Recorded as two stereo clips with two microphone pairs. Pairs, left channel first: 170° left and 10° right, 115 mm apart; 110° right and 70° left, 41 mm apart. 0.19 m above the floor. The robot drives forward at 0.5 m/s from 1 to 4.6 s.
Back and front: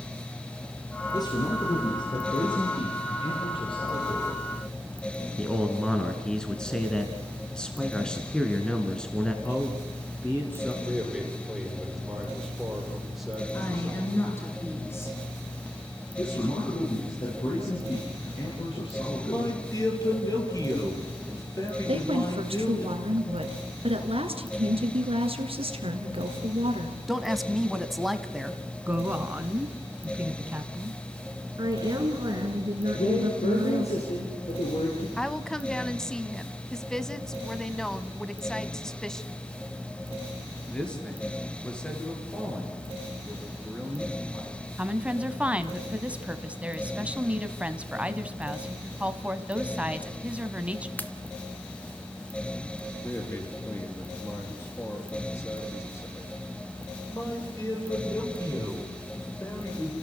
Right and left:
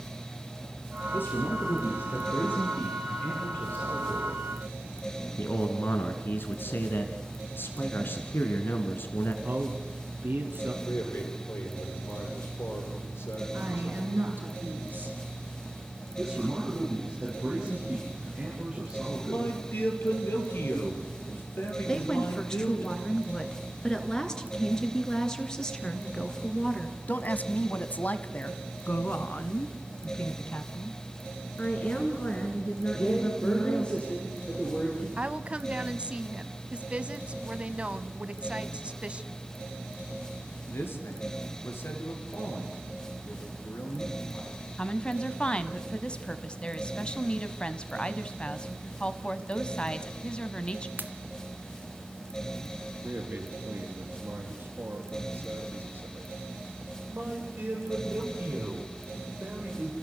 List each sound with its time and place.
1.1 s a man speaking: 135° right, 4 m; by 4.4 s 150° right, 5 m
5.4 s a man speaking: 105° right, 2 m
9.4 s a man speaking: 100° left, 2.5 m
10.8 s a man speaking: 95° right, 6 m
13.5 s a woman speaking: 105° left, 4.5 m
16.2 s a man speaking: 140° left, 7 m
19.2 s a man speaking: 130° right, 5.5 m
21.9 s a woman speaking: 35° right, 3 m
27.1 s a woman speaking: 95° right, 1.3 m
28.9 s a woman speaking: 80° right, 2 m
31.6 s a woman speaking: 60° right, 3.5 m
33.0 s a man speaking: 175° right, 4 m
35.2 s a woman speaking: 90° left, 1.1 m
40.7 s a man speaking: 105° right, 4 m
44.8 s a woman speaking: 75° right, 1.3 m
51.0 s a pop: 100° left, 1.7 m
53.0 s a man speaking: 105° left, 4.5 m
57.1 s a man speaking: 115° left, 8.5 m